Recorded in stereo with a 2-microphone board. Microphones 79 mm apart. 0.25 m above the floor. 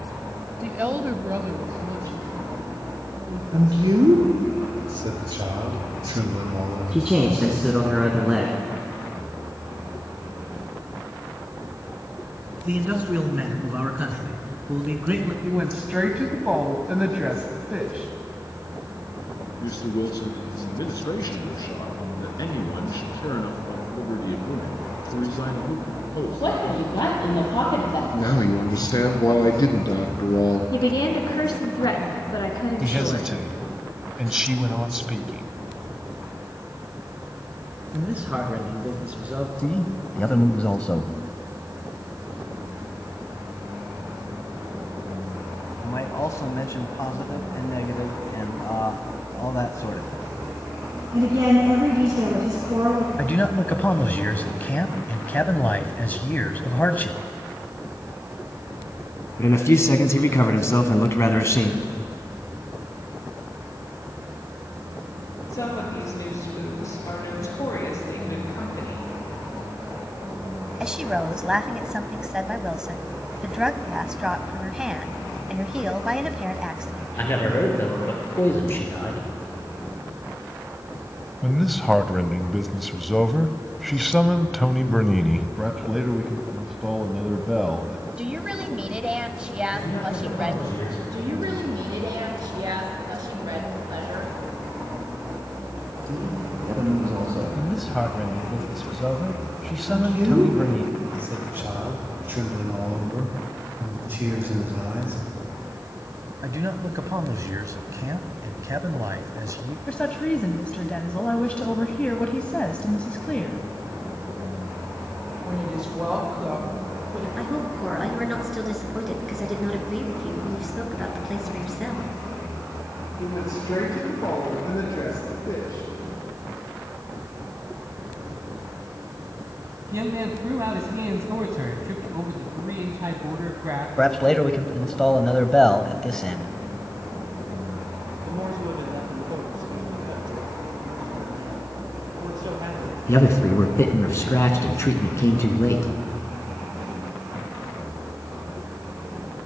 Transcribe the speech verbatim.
The elder brother was much younger. And you? Said the child, trembling all over. She changed and stood on her other leg. The industrial men of our country will be greatly... He went straight to the bowl and addressed the fish. Mister Wilson, it's administration of shot that anyone should care enough about liberty of women to resign a lucrative post. What have you got in the pocket of that? Now you understand why I didn't, after all. He began to curse and threaten, but I cut him short. He hesitated, and she went on speaking. When this heart-rending business was up to you, the other moves also. I might also mention positive and negative and uh, all that sort of thing. And again, every detail of his quarrel. I do not look upon those years of camp and cabin life as years of hardship. But in a few seconds he recovered himself and looked rather ashamed. Some of these news sleuths are notoriously good company. As she rose, laughing at something said by Wilson, the drug glass dropped from her hand and her heel by an apparent accident. I never heard though of what poison she died. When this heart-rending business was over, she summoned Tony Bernini. Perhaps later we can install another bell. Do you really mean it, Anne? She asked, blushing red. Do you really mean it, Anne? She asked, blushing red with pleasure. When this heart-rending business was over, she summoned you? Tony Bernini, said the child, trembling all over, with tears in his eyes. I do not look upon those years of camp and cabin life as you... For such reason, Mister Denzil, I wish to overhear what he says to Missus Clear. When it is well cooked. I hope, Cora, you are not still disappointed because I did not agree with you when you spoke about the place for yourself. He went straight to the bowl and addressed the fish. The young man threw out his hands towards her and tripped over the three-inch high border of grass. Perhaps later we can install another bell at this end. The Moors would have left the boat. What so happened? The other three were bitten or scratched and treatment came too late.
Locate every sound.
0.6 s a woman speaking: 15° right (ahead or behind), 1.0 m; by 3.4 s 65° right (ahead or behind), 2 m
3.5 s a man speaking: 75° right (ahead or behind), 4 m
6.9 s a man speaking: 10° right (ahead or behind), 3 m
12.7 s a man speaking: 20° right (ahead or behind), 3.5 m
15.4 s a woman speaking: 15° right (ahead or behind), 1.7 m
19.6 s a man speaking: 55° left (ahead or behind), 3 m
26.4 s a woman speaking: 70° left (ahead or behind), 6 m
28.1 s a man speaking: 55° left (ahead or behind), 3 m
30.7 s a woman speaking: 60° left (ahead or behind), 3 m
32.8 s a man speaking: 10° right (ahead or behind), 1.5 m
37.9 s a man speaking: 20° right (ahead or behind), 3.5 m
39.6 s a man speaking: 15° left (ahead or behind), 1.1 m
45.8 s a man speaking: 40° left (ahead or behind), 1.4 m
51.1 s a woman speaking: 50° right (ahead or behind), 3 m
53.2 s a man speaking: 25° left (ahead or behind), 1.4 m
59.4 s a man speaking: 35° left (ahead or behind), 1.8 m
65.5 s a woman speaking: 45° left (ahead or behind), 7.5 m
70.8 s a woman speaking: 10° right (ahead or behind), 1.3 m
77.2 s a man speaking: 30° left (ahead or behind), 5 m
81.4 s a man speaking: centre (ahead or behind), 1.0 m
85.6 s a man speaking: 5° right (ahead or behind), 1.3 m
88.2 s a woman speaking: 15° right (ahead or behind), 1.4 m
89.7 s a man speaking: 70° left (ahead or behind), 10 m
91.1 s a woman speaking: 60° right (ahead or behind), 4 m
96.1 s a man speaking: 45° right (ahead or behind), 7 m
97.5 s a man speaking: centre (ahead or behind), 1.4 m
99.8 s a man speaking: 30° right (ahead or behind), 6.5 m
106.4 s a man speaking: 45° right (ahead or behind), 1.3 m
109.9 s a woman speaking: 15° left (ahead or behind), 1.2 m
115.4 s a woman speaking: 10° right (ahead or behind), 8.5 m
117.4 s a woman speaking: centre (ahead or behind), 4.5 m
123.2 s a woman speaking: 50° left (ahead or behind), 5.5 m
129.9 s a man speaking: 40° right (ahead or behind), 1.7 m
134.0 s a man speaking: 10° left (ahead or behind), 1.1 m
138.2 s a man speaking: 65° right (ahead or behind), 5 m
143.1 s a man speaking: 35° left (ahead or behind), 3 m